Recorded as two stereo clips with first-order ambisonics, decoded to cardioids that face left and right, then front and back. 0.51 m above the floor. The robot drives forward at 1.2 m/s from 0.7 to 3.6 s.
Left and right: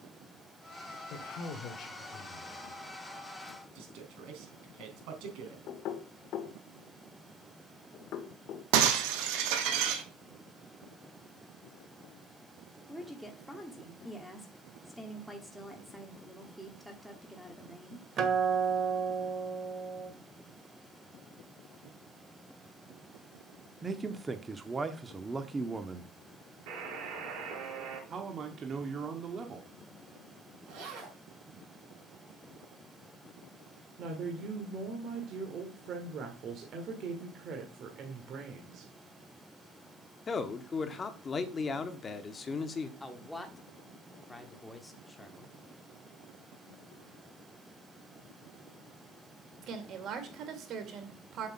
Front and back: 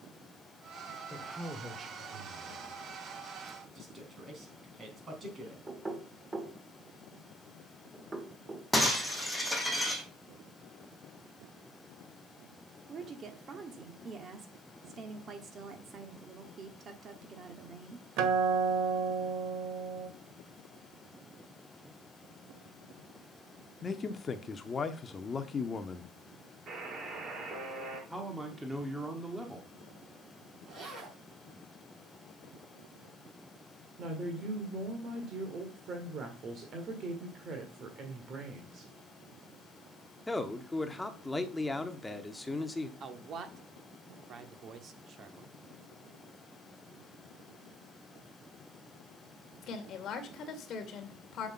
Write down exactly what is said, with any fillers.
But how hurt should it be? Just do it racing. It's articulate. Where'd you get Phronsie? He asked, standing quite still at sight of the little feet tucked up to get out of the rain. Make him think his wife is a lucky woman. How am I to know you're on the level? Neither you nor my dear old friend Raffles ever gave me credit for any brains. Toad, who had hopped lightly out of bed as soon as he... A what? Cried the voice sharply. Skin a large cut of sturgeon, park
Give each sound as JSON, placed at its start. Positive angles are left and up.
{"t": 1.1, "sound": "a man speaking", "azimuth_deg": 75, "distance_m": 1.5}
{"t": 3.8, "sound": "a man speaking", "azimuth_deg": -115, "distance_m": 4.0}
{"t": 5.7, "sound": "knocking", "azimuth_deg": 105, "distance_m": 1.4}
{"t": 8.7, "sound": "breaking glass", "azimuth_deg": -90, "distance_m": 1.7}
{"t": 12.9, "sound": "a woman speaking", "azimuth_deg": 180, "distance_m": 1.3}
{"t": 18.2, "sound": "a guitar", "azimuth_deg": -150, "distance_m": 1.5}
{"t": 23.8, "sound": "a man speaking", "azimuth_deg": -35, "distance_m": 0.7}
{"t": 26.7, "sound": "a buzzer", "azimuth_deg": -120, "distance_m": 6.0}
{"t": 28.1, "sound": "a man speaking", "azimuth_deg": -105, "distance_m": 1.1}
{"t": 30.7, "sound": "a zipper", "azimuth_deg": -115, "distance_m": 6.0}
{"t": 34.0, "sound": "a woman speaking", "azimuth_deg": -135, "distance_m": 1.9}
{"t": 40.3, "sound": "a man speaking", "azimuth_deg": 75, "distance_m": 0.8}
{"t": 43.0, "sound": "a man speaking", "azimuth_deg": 170, "distance_m": 1.2}
{"t": 49.6, "sound": "a woman speaking", "azimuth_deg": -50, "distance_m": 2.0}